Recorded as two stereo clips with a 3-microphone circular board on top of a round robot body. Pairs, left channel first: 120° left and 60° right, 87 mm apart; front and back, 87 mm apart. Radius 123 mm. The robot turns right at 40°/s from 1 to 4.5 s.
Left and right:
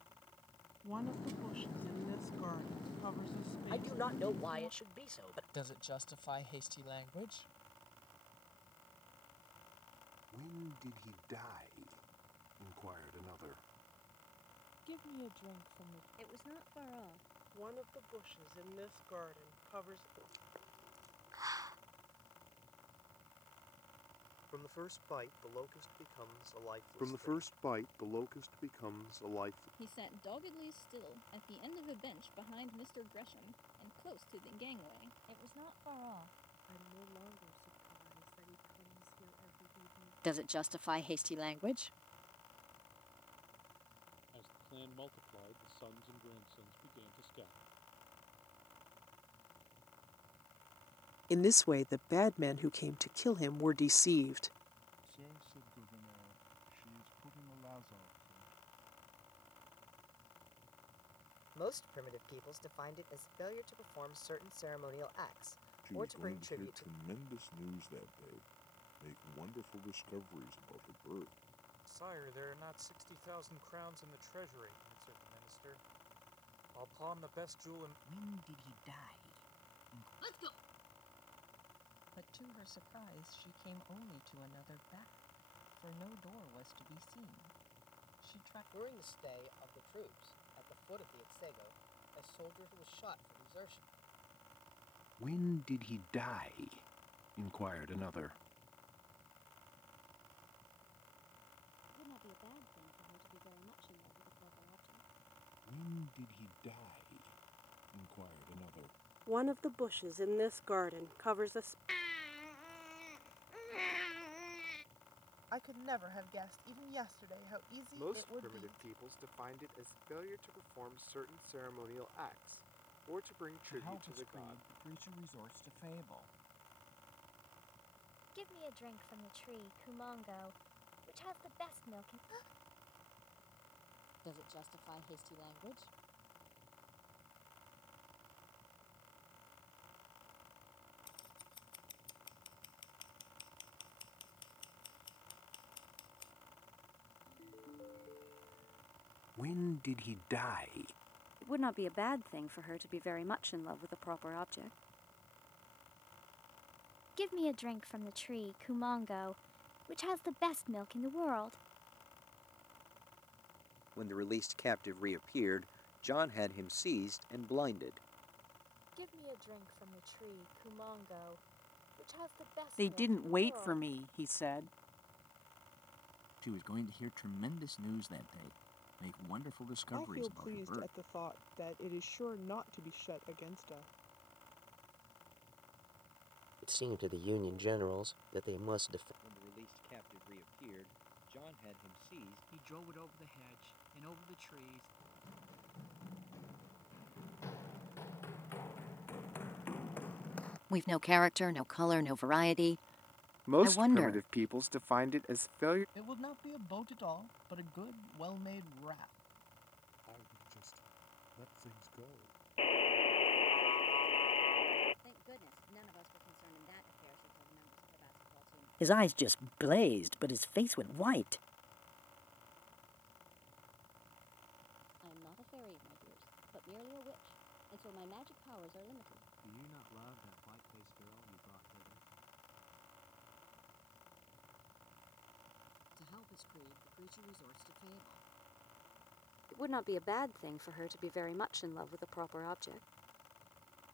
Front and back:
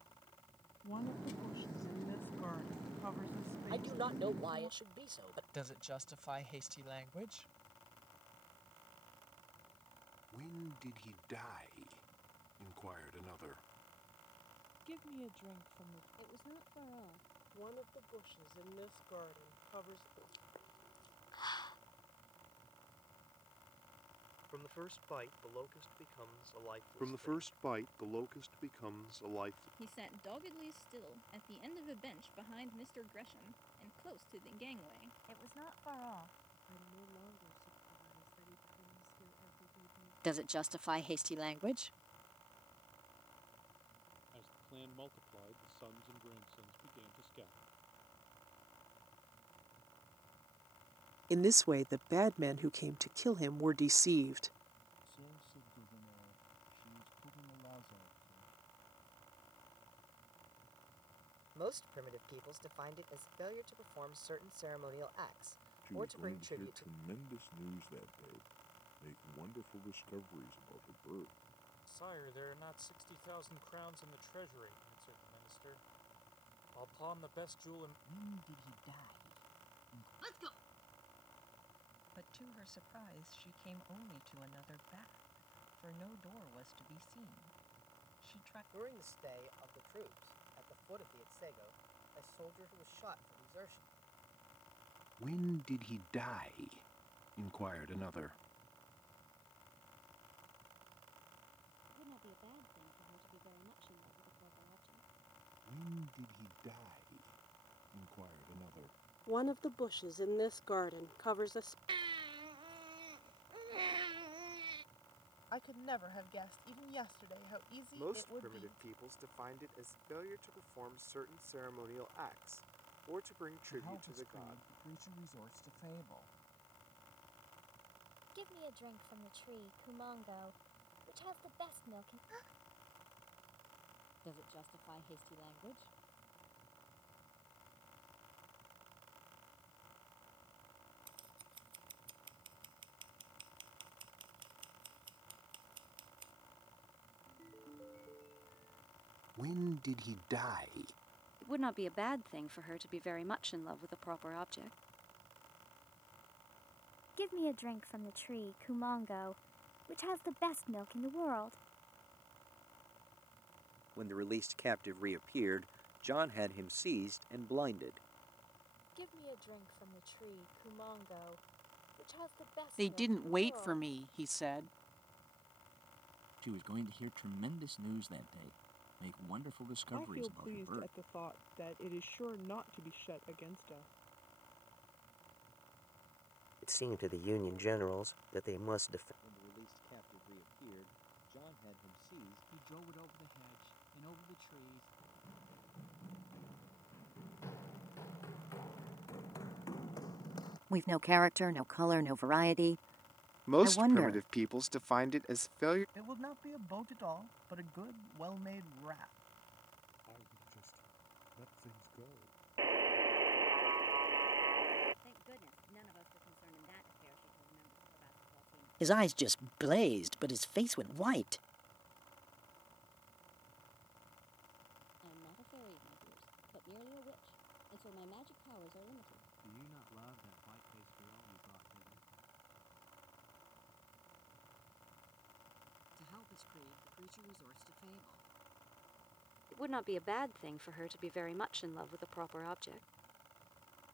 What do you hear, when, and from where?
0.8 s a woman speaking: 20° left; by 4.7 s 160° left
3.7 s a man speaking: 165° left; by 5.4 s 160° right
5.5 s a woman speaking: 95° left
10.3 s a man speaking: 85° right
14.9 s a woman speaking: 85° left
16.2 s a woman speaking: 35° left
17.5 s a woman speaking: 15° left
20.2 s a pop: 20° right
24.5 s a man speaking: 75° left
27.0 s a man speaking: 85° left
29.8 s a woman speaking: 90° left
35.3 s a woman speaking: 65° right
36.7 s a woman speaking: 60° left
40.2 s a woman speaking: 115° right
44.3 s a man speaking: 95° left
51.3 s a woman speaking: 150° left
55.1 s a man speaking: 20° left
61.5 s a man speaking: 155° left
65.8 s a man speaking: 65° left
71.9 s a man speaking: 20° right
78.0 s a man speaking: 35° left
80.2 s a woman speaking: 95° left
82.2 s a woman speaking: 85° left
88.7 s a man speaking: 125° left
95.2 s a man speaking: 60° left
101.9 s a woman speaking: 155° left
105.7 s a man speaking: 130° left
109.3 s a woman speaking: 5° right
111.9 s a baby crying: 155° right
115.5 s a woman speaking: 20° right
118.0 s a man speaking: 125° right
123.7 s a woman speaking: 55° left
128.3 s a woman speaking: 160° right
132.3 s a gasp: 100° left
134.2 s a woman speaking: 75° left
141.1 s scissors: 155° left
147.3 s a ringtone: 90° left
149.4 s a man speaking: straight behind
151.4 s a woman speaking: 75° left
157.2 s a woman speaking: 40° left
164.0 s a man speaking: 145° left
169.0 s a woman speaking: 25° right
172.8 s a woman speaking: 95° left
176.4 s a man speaking: 160° left
179.9 s a woman speaking: 70° left
186.6 s a man speaking: 55° right
189.2 s a man speaking: 45° left
192.5 s a man speaking: 30° left
195.0 s running footsteps: 65° left; by 200.6 s 45° left
200.7 s a woman speaking: 150° right
203.5 s a man speaking: 80° right
205.9 s a man speaking: 120° left
210.1 s a man speaking: 65° left
212.6 s a buzzer: 130° left
215.0 s a woman speaking: 70° left
218.8 s a man speaking: 80° left
225.0 s a woman speaking: 15° left
229.4 s a man speaking: 70° left
236.0 s a woman speaking: 85° left
239.5 s a woman speaking: 80° left